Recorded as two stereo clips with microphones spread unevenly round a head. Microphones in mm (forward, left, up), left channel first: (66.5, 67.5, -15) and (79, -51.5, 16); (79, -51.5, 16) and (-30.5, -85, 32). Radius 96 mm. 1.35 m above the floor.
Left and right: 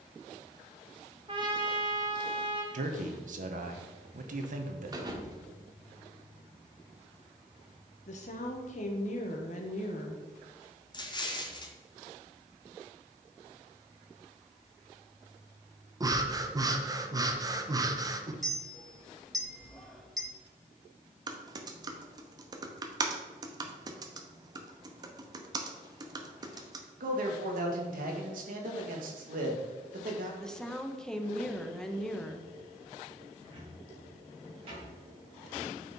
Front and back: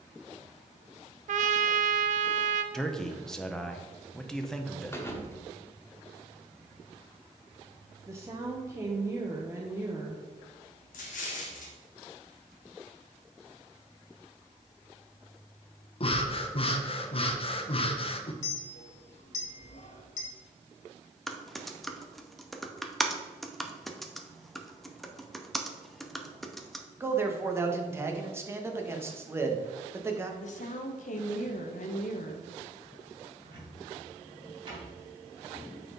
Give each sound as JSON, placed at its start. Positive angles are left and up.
{"t": 1.3, "sound": "a trumpet", "azimuth_deg": -150, "distance_m": 0.6}
{"t": 2.7, "sound": "a man speaking", "azimuth_deg": -65, "distance_m": 1.2}
{"t": 4.9, "sound": "a thud", "azimuth_deg": -55, "distance_m": 1.3}
{"t": 8.1, "sound": "a woman speaking", "azimuth_deg": 120, "distance_m": 1.0}
{"t": 10.9, "sound": "an explosion", "azimuth_deg": 40, "distance_m": 1.2}
{"t": 16.0, "sound": "breathing", "azimuth_deg": -25, "distance_m": 0.9}
{"t": 18.4, "sound": "a clink", "azimuth_deg": 0, "distance_m": 1.6}
{"t": 21.3, "sound": "typing on a keyboard", "azimuth_deg": -80, "distance_m": 0.8}
{"t": 27.0, "sound": "a man speaking", "azimuth_deg": -95, "distance_m": 1.4}
{"t": 30.4, "sound": "a woman speaking", "azimuth_deg": 10, "distance_m": 1.0}
{"t": 33.4, "sound": "a cupboard door", "azimuth_deg": -125, "distance_m": 3.0}